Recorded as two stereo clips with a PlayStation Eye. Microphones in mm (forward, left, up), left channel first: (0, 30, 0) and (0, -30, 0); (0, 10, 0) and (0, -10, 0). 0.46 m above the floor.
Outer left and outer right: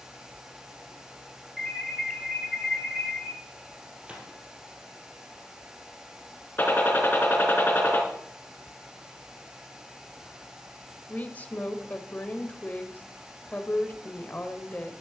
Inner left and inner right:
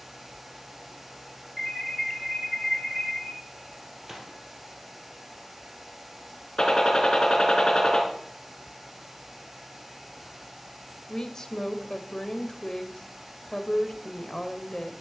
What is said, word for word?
Sweet smoke of burning twigs covered in the autumn day.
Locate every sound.
1.6 s an alarm: centre (ahead or behind), 2.5 m
4.0 s a gunshot: 20° right (ahead or behind), 2.5 m
6.6 s a gunshot: 30° left (ahead or behind), 3.5 m
11.1 s a woman speaking: 25° left (ahead or behind), 1.6 m